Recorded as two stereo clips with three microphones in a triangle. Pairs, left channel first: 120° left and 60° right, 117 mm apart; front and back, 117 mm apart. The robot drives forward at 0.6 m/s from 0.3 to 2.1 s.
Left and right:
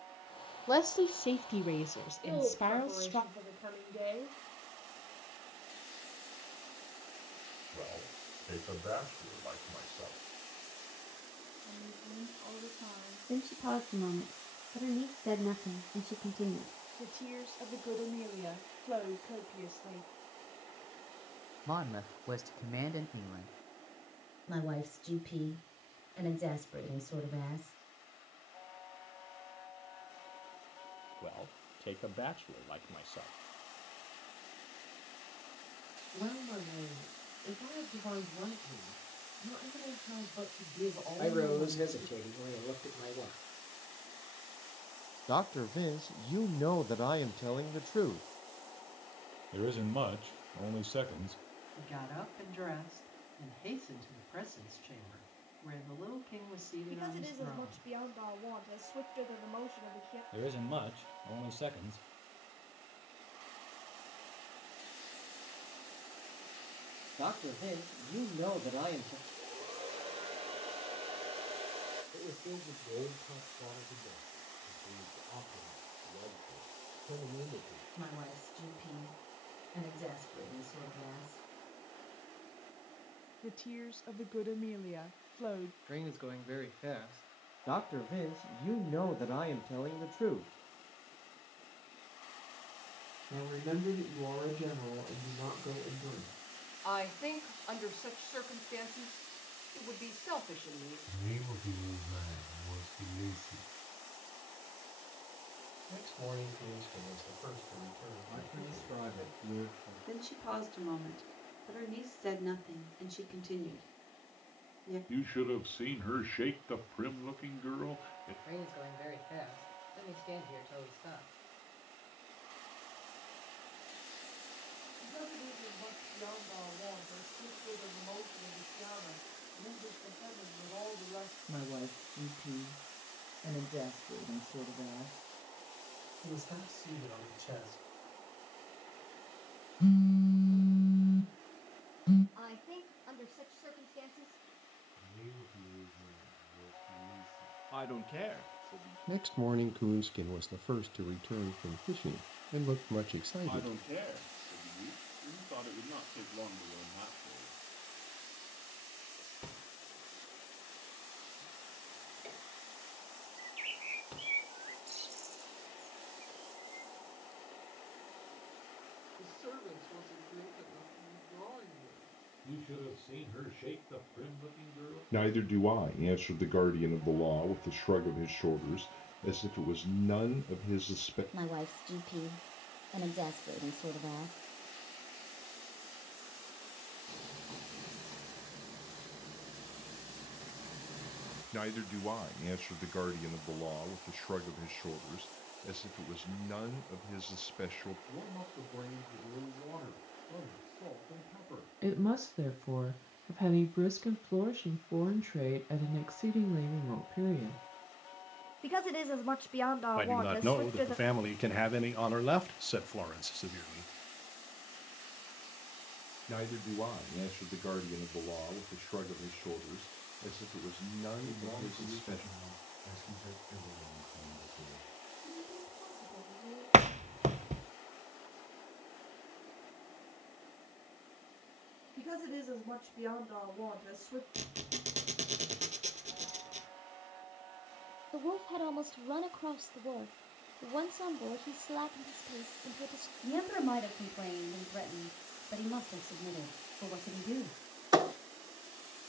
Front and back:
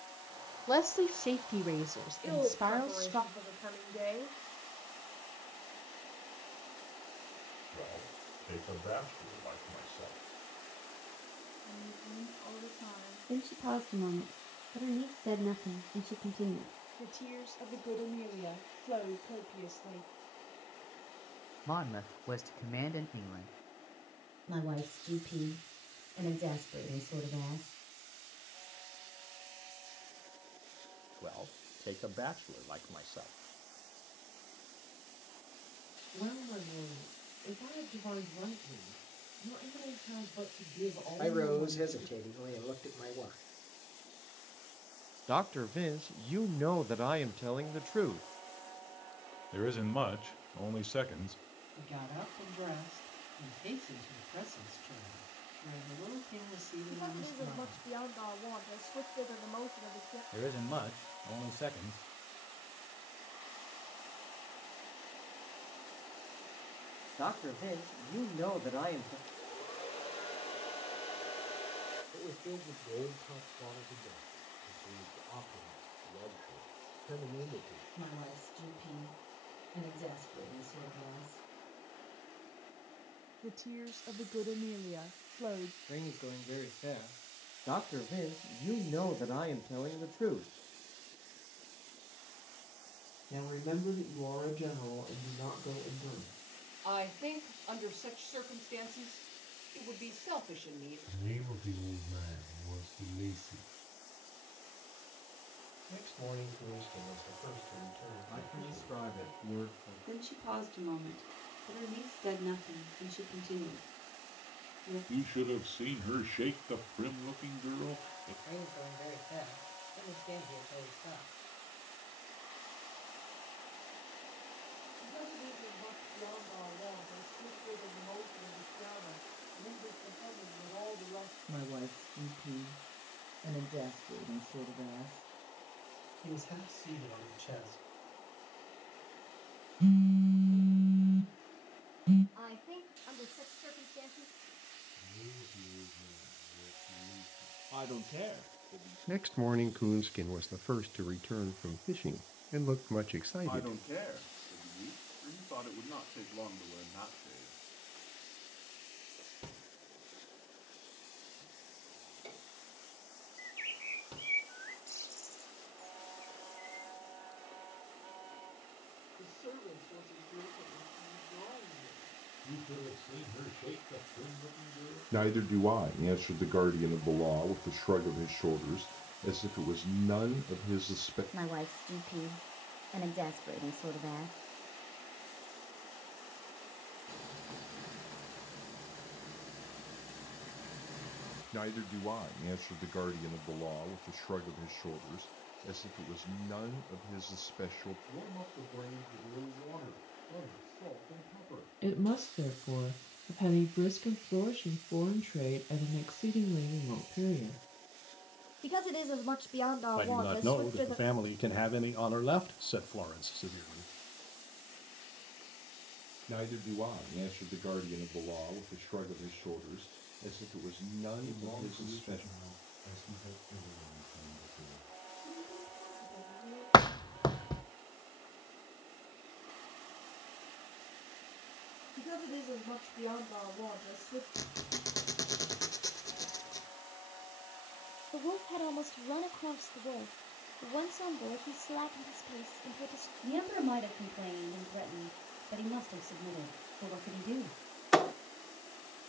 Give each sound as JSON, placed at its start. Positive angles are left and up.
{"t": 0.7, "sound": "a woman speaking", "azimuth_deg": 55, "distance_m": 0.7}
{"t": 2.2, "sound": "a woman speaking", "azimuth_deg": -105, "distance_m": 2.5}
{"t": 7.7, "sound": "a man speaking", "azimuth_deg": 10, "distance_m": 6.5}
{"t": 11.7, "sound": "a woman speaking", "azimuth_deg": -30, "distance_m": 2.5}
{"t": 13.3, "sound": "a woman speaking", "azimuth_deg": -135, "distance_m": 1.4}
{"t": 17.0, "sound": "a woman speaking", "azimuth_deg": 15, "distance_m": 2.0}
{"t": 21.7, "sound": "a man speaking", "azimuth_deg": -35, "distance_m": 0.6}
{"t": 24.5, "sound": "a woman speaking", "azimuth_deg": -155, "distance_m": 3.5}
{"t": 31.2, "sound": "a man speaking", "azimuth_deg": 135, "distance_m": 0.7}
{"t": 36.1, "sound": "a woman speaking", "azimuth_deg": 10, "distance_m": 5.5}
{"t": 41.2, "sound": "a man speaking", "azimuth_deg": 60, "distance_m": 1.3}
{"t": 45.3, "sound": "a man speaking", "azimuth_deg": 105, "distance_m": 0.5}
{"t": 49.5, "sound": "a man speaking", "azimuth_deg": -85, "distance_m": 1.1}
{"t": 51.8, "sound": "a woman speaking", "azimuth_deg": -160, "distance_m": 3.5}
{"t": 56.9, "sound": "a woman speaking", "azimuth_deg": -55, "distance_m": 1.5}
{"t": 60.3, "sound": "a man speaking", "azimuth_deg": -70, "distance_m": 1.3}
{"t": 67.2, "sound": "a man speaking", "azimuth_deg": -70, "distance_m": 2.5}
{"t": 69.3, "sound": "a hair dryer", "azimuth_deg": -30, "distance_m": 1.4}
{"t": 72.1, "sound": "a man speaking", "azimuth_deg": -80, "distance_m": 2.5}
{"t": 78.0, "sound": "a woman speaking", "azimuth_deg": 35, "distance_m": 6.0}
{"t": 83.4, "sound": "a woman speaking", "azimuth_deg": -175, "distance_m": 0.6}
{"t": 85.9, "sound": "a man speaking", "azimuth_deg": 20, "distance_m": 1.4}
{"t": 87.7, "sound": "a man speaking", "azimuth_deg": 50, "distance_m": 0.9}
{"t": 93.3, "sound": "a woman speaking", "azimuth_deg": -10, "distance_m": 3.0}
{"t": 96.8, "sound": "a woman speaking", "azimuth_deg": -165, "distance_m": 2.5}
{"t": 101.1, "sound": "a man speaking", "azimuth_deg": -160, "distance_m": 3.5}
{"t": 105.9, "sound": "a man speaking", "azimuth_deg": 5, "distance_m": 5.5}
{"t": 108.3, "sound": "a man speaking", "azimuth_deg": -60, "distance_m": 1.9}
{"t": 110.1, "sound": "a woman speaking", "azimuth_deg": -150, "distance_m": 3.0}
{"t": 115.1, "sound": "a man speaking", "azimuth_deg": -165, "distance_m": 1.5}
{"t": 118.4, "sound": "a man speaking", "azimuth_deg": 15, "distance_m": 4.5}
{"t": 125.0, "sound": "a woman speaking", "azimuth_deg": 40, "distance_m": 3.0}
{"t": 131.5, "sound": "a woman speaking", "azimuth_deg": -135, "distance_m": 1.5}
{"t": 136.2, "sound": "a man speaking", "azimuth_deg": 5, "distance_m": 5.5}
{"t": 139.8, "sound": "a phone buzzing", "azimuth_deg": 165, "distance_m": 0.8}
{"t": 142.3, "sound": "a woman speaking", "azimuth_deg": -115, "distance_m": 1.8}
{"t": 145.0, "sound": "a man speaking", "azimuth_deg": 30, "distance_m": 6.5}
{"t": 147.7, "sound": "a man speaking", "azimuth_deg": -150, "distance_m": 1.1}
{"t": 149.1, "sound": "a man speaking", "azimuth_deg": -100, "distance_m": 0.6}
{"t": 153.4, "sound": "a man speaking", "azimuth_deg": -65, "distance_m": 2.0}
{"t": 159.4, "sound": "a rattle", "azimuth_deg": -140, "distance_m": 3.5}
{"t": 163.4, "sound": "a bird", "azimuth_deg": -65, "distance_m": 0.8}
{"t": 169.2, "sound": "a woman speaking", "azimuth_deg": 25, "distance_m": 5.0}
{"t": 172.4, "sound": "a man speaking", "azimuth_deg": 40, "distance_m": 4.0}
{"t": 175.1, "sound": "a man speaking", "azimuth_deg": 130, "distance_m": 0.8}
{"t": 181.3, "sound": "a woman speaking", "azimuth_deg": -105, "distance_m": 1.2}
{"t": 187.1, "sound": "boiling", "azimuth_deg": -115, "distance_m": 2.5}
{"t": 191.5, "sound": "a man speaking", "azimuth_deg": 40, "distance_m": 0.8}
{"t": 198.1, "sound": "a man speaking", "azimuth_deg": 20, "distance_m": 2.5}
{"t": 201.8, "sound": "a woman speaking", "azimuth_deg": 5, "distance_m": 1.1}
{"t": 208.6, "sound": "a woman speaking", "azimuth_deg": 45, "distance_m": 1.0}
{"t": 210.0, "sound": "a man speaking", "azimuth_deg": 35, "distance_m": 0.9}
{"t": 216.3, "sound": "a man speaking", "azimuth_deg": -170, "distance_m": 1.4}
{"t": 221.2, "sound": "a man speaking", "azimuth_deg": 15, "distance_m": 5.0}
{"t": 225.2, "sound": "a woman speaking", "azimuth_deg": 35, "distance_m": 5.0}
{"t": 226.7, "sound": "a door slam", "azimuth_deg": -55, "distance_m": 0.5}
{"t": 232.0, "sound": "a woman speaking", "azimuth_deg": 10, "distance_m": 7.5}
{"t": 234.3, "sound": "a squeak", "azimuth_deg": -60, "distance_m": 0.8}
{"t": 238.1, "sound": "a woman speaking", "azimuth_deg": -20, "distance_m": 0.8}
{"t": 243.2, "sound": "a woman speaking", "azimuth_deg": -165, "distance_m": 2.5}
{"t": 247.9, "sound": "a thud", "azimuth_deg": -90, "distance_m": 0.9}